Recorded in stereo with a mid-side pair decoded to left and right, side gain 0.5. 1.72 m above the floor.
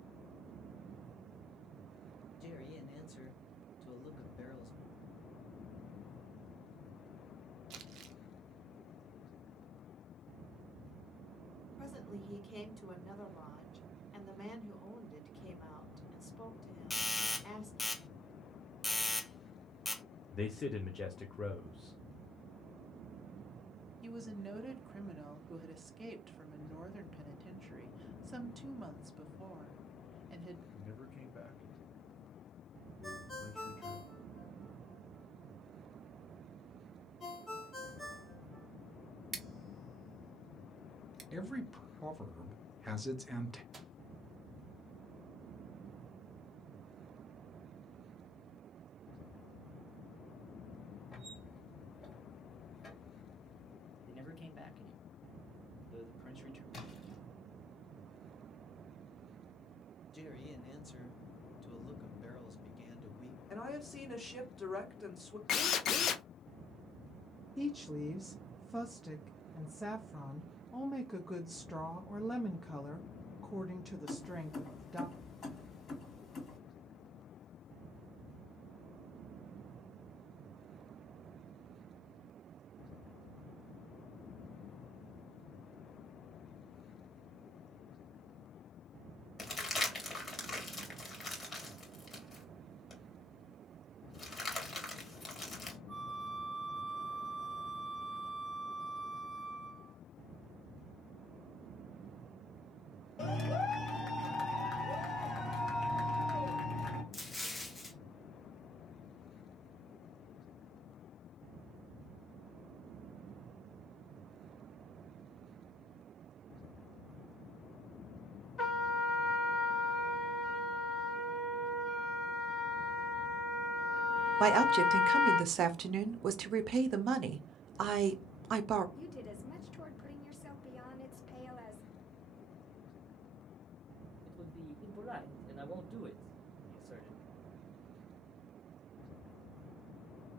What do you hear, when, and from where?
2.4 s a man speaking: 55° left, 0.8 m
7.7 s crumpling: 70° right, 0.6 m
11.8 s a woman speaking: 25° left, 2.5 m
16.9 s a doorbell: 15° left, 0.7 m
20.3 s a man speaking: 35° left, 0.8 m
24.0 s a woman speaking: 25° right, 1.2 m
30.7 s a man speaking: 35° left, 0.9 m
33.0 s a ringtone: 25° left, 2.5 m
39.3 s scissors: 40° right, 1.1 m
41.3 s a man speaking: 5° left, 1.1 m
43.7 s a microwave: 25° right, 1.1 m
51.1 s a squeak: 30° left, 2.5 m
54.1 s a man speaking: 30° left, 1.6 m
56.7 s a splash: 35° left, 2.5 m
60.1 s a man speaking: 20° left, 1.3 m
63.5 s a woman speaking: 20° left, 1.8 m
65.5 s a drill: 60° left, 0.6 m
67.6 s a woman speaking: straight ahead, 0.7 m
74.1 s keys jangling: 45° left, 2.5 m
89.4 s crumpling: 30° left, 2.5 m
95.9 s a flute: 35° right, 1.5 m
103.2 s a clap: 45° left, 1.7 m
107.1 s an explosion: 15° left, 1.0 m
118.6 s a trumpet: 35° left, 2 m
124.4 s a woman speaking: 60° right, 0.7 m
128.9 s a woman speaking: 10° left, 1.7 m
134.2 s a man speaking: 5° right, 1.0 m